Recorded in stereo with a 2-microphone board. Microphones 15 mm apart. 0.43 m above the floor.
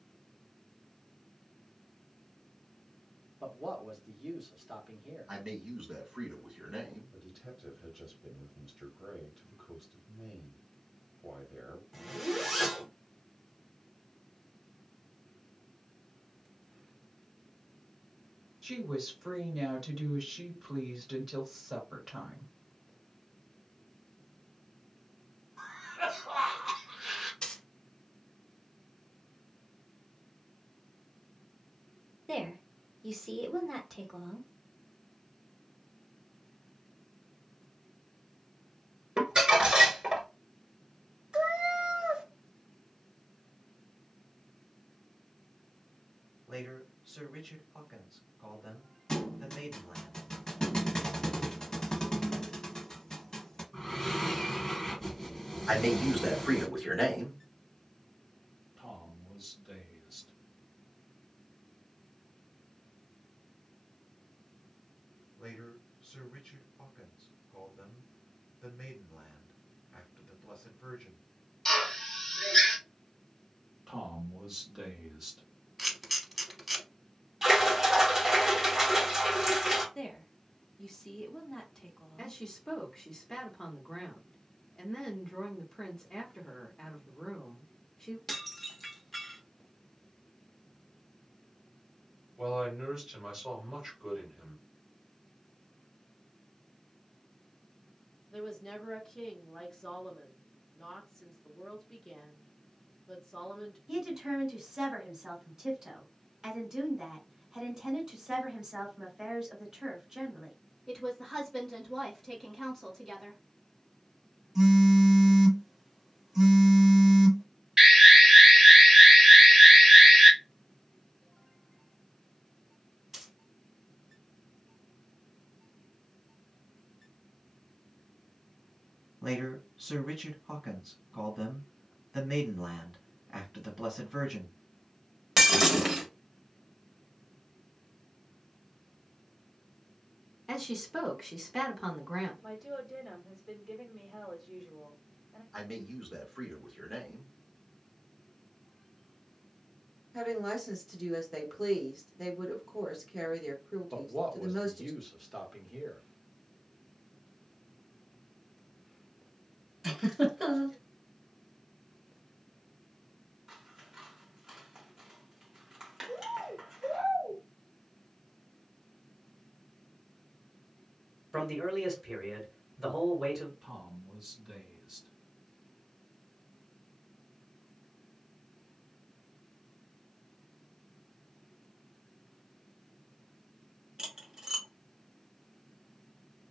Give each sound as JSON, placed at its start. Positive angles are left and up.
{"t": 3.4, "sound": "a man speaking", "side_deg": -15, "distance_m": 0.8}
{"t": 5.3, "sound": "a man speaking", "side_deg": -50, "distance_m": 1.3}
{"t": 7.1, "sound": "a man speaking", "side_deg": -10, "distance_m": 1.2}
{"t": 11.9, "sound": "a zipper", "side_deg": -10, "distance_m": 1.0}
{"t": 18.6, "sound": "a woman speaking", "side_deg": -20, "distance_m": 1.6}
{"t": 25.6, "sound": "a cough", "side_deg": -15, "distance_m": 0.9}
{"t": 27.4, "sound": "a dropped coin", "side_deg": 70, "distance_m": 0.6}
{"t": 32.3, "sound": "a woman speaking", "side_deg": -5, "distance_m": 1.0}
{"t": 39.2, "sound": "crumpling", "side_deg": -60, "distance_m": 1.3}
{"t": 41.3, "sound": "a cat meowing", "side_deg": -80, "distance_m": 0.5}
{"t": 46.5, "sound": "a man speaking", "side_deg": 0, "distance_m": 1.4}
{"t": 49.1, "sound": "a thud", "side_deg": 40, "distance_m": 0.8}
{"t": 53.7, "sound": "breathing", "side_deg": 15, "distance_m": 0.7}
{"t": 55.7, "sound": "a man speaking", "side_deg": -5, "distance_m": 1.0}
{"t": 58.8, "sound": "a man speaking", "side_deg": -5, "distance_m": 1.7}
{"t": 65.4, "sound": "a man speaking", "side_deg": 35, "distance_m": 1.4}
{"t": 71.7, "sound": "a drill", "side_deg": 25, "distance_m": 1.3}
{"t": 73.9, "sound": "a man speaking", "side_deg": -20, "distance_m": 0.9}
{"t": 75.8, "sound": "a camera shutter", "side_deg": -10, "distance_m": 0.8}
{"t": 77.4, "sound": "a splash", "side_deg": -30, "distance_m": 0.9}
{"t": 80.0, "sound": "a woman speaking", "side_deg": 25, "distance_m": 0.7}
{"t": 82.2, "sound": "a woman speaking", "side_deg": 25, "distance_m": 0.9}
{"t": 88.3, "sound": "dishes clattering", "side_deg": 0, "distance_m": 0.6}
{"t": 92.4, "sound": "a man speaking", "side_deg": -35, "distance_m": 1.8}
{"t": 98.3, "sound": "a woman speaking", "side_deg": 20, "distance_m": 0.7}
{"t": 103.9, "sound": "a woman speaking", "side_deg": -35, "distance_m": 1.7}
{"t": 110.9, "sound": "a woman speaking", "side_deg": 10, "distance_m": 1.6}
{"t": 114.5, "sound": "a phone buzzing", "side_deg": -25, "distance_m": 1.0}
{"t": 117.8, "sound": "an alarm", "side_deg": -30, "distance_m": 1.7}
{"t": 123.1, "sound": "a dropped coin", "side_deg": -15, "distance_m": 0.8}
{"t": 129.2, "sound": "a man speaking", "side_deg": -5, "distance_m": 1.8}
{"t": 135.4, "sound": "breaking glass", "side_deg": -15, "distance_m": 0.9}
{"t": 140.5, "sound": "a woman speaking", "side_deg": -5, "distance_m": 0.8}
{"t": 142.4, "sound": "a woman speaking", "side_deg": -10, "distance_m": 1.2}
{"t": 145.5, "sound": "a man speaking", "side_deg": -5, "distance_m": 0.8}
{"t": 150.1, "sound": "a woman speaking", "side_deg": -5, "distance_m": 1.0}
{"t": 153.9, "sound": "a man speaking", "side_deg": 5, "distance_m": 0.8}
{"t": 159.8, "sound": "a giggle", "side_deg": -20, "distance_m": 1.3}
{"t": 163.5, "sound": "scissors", "side_deg": -35, "distance_m": 1.1}
{"t": 166.1, "sound": "a bird", "side_deg": 5, "distance_m": 1.7}
{"t": 171.3, "sound": "a man speaking", "side_deg": -10, "distance_m": 1.4}
{"t": 173.6, "sound": "a man speaking", "side_deg": -40, "distance_m": 2.0}
{"t": 184.0, "sound": "cutlery clinking", "side_deg": -40, "distance_m": 0.6}